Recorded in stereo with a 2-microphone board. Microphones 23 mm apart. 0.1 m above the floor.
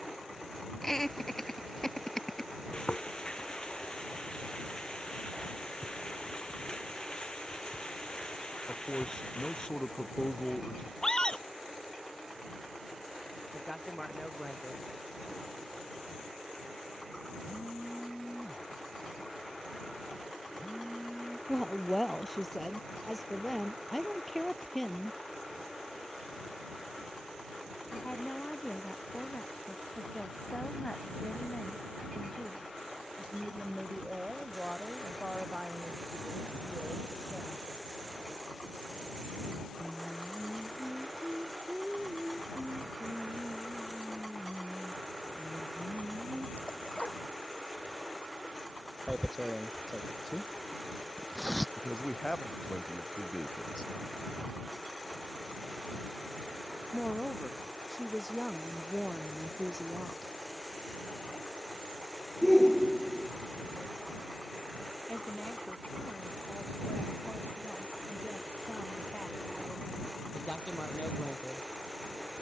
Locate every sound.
0.8 s laughter: 20° left (ahead or behind)
2.7 s frying: 40° left (ahead or behind)
8.7 s a man speaking: 30° left (ahead or behind)
11.0 s a scream: 35° left (ahead or behind)
13.5 s a man speaking: 5° left (ahead or behind)
17.4 s a phone buzzing: 15° left (ahead or behind)
21.5 s a woman speaking: 5° left (ahead or behind)
27.9 s a woman speaking: 40° left (ahead or behind)
33.2 s a woman speaking: 25° right (ahead or behind)
39.8 s singing: 20° right (ahead or behind)
46.6 s a splash: 50° left (ahead or behind)
49.1 s tearing paper: 5° right (ahead or behind)
51.8 s a man speaking: 40° left (ahead or behind)
56.9 s a woman speaking: 20° right (ahead or behind)
62.4 s a shout: 15° right (ahead or behind)
65.1 s a woman speaking: 80° left
70.3 s a man speaking: 65° left (ahead or behind)